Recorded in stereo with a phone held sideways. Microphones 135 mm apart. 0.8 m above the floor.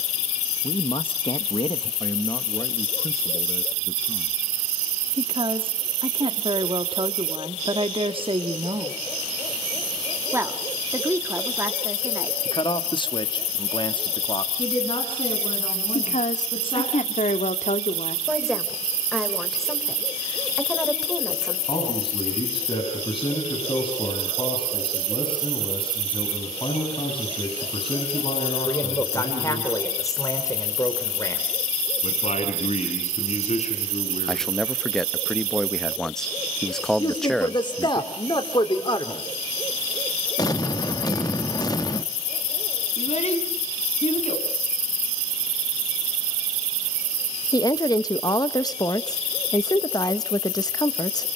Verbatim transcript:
We must get rid of him. I am not rightly principled as to the time. Because I can't very well tell you why, but I dare say you know. Well, the Glee Club was last Thursday night. He cut off the switch and glanced at the clock. He did not say a word all morning. Because I can't very well tell you why. For example, I want something. I cannot obtain that something. All these ladies that the percentage of feldspar in phosphorus is less and less until in the final concentrate the percentage of iron oxide... looked unhappily at the slanting and broken ramp. But by degrees, the musician grew weary. I shall never forget a pretty boy we had once. He was called the Cherub. For the staff, not for the army. You ready? Here we go. He entered into all of their sports and sympathized with the discomforts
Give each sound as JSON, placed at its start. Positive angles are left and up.
{"t": 0.6, "sound": "a man speaking", "side_deg": 40, "distance_m": 0.7}
{"t": 2.0, "sound": "a man speaking", "side_deg": 25, "distance_m": 1.2}
{"t": 5.2, "sound": "a woman speaking", "side_deg": -40, "distance_m": 1.8}
{"t": 10.3, "sound": "a woman speaking", "side_deg": -20, "distance_m": 1.9}
{"t": 12.4, "sound": "a man speaking", "side_deg": 35, "distance_m": 1.6}
{"t": 14.6, "sound": "a woman speaking", "side_deg": 40, "distance_m": 8.0}
{"t": 15.9, "sound": "a woman speaking", "side_deg": 65, "distance_m": 1.6}
{"t": 18.3, "sound": "a woman speaking", "side_deg": 0, "distance_m": 3.0}
{"t": 21.7, "sound": "a man speaking", "side_deg": 40, "distance_m": 7.5}
{"t": 28.6, "sound": "a man speaking", "side_deg": 25, "distance_m": 3.5}
{"t": 32.0, "sound": "a man speaking", "side_deg": 55, "distance_m": 7.5}
{"t": 34.3, "sound": "a man speaking", "side_deg": 5, "distance_m": 0.5}
{"t": 37.0, "sound": "a man speaking", "side_deg": 35, "distance_m": 3.0}
{"t": 40.4, "sound": "an explosion", "side_deg": 30, "distance_m": 0.9}
{"t": 43.0, "sound": "a child speaking", "side_deg": 55, "distance_m": 5.0}
{"t": 47.5, "sound": "a woman speaking", "side_deg": 30, "distance_m": 0.8}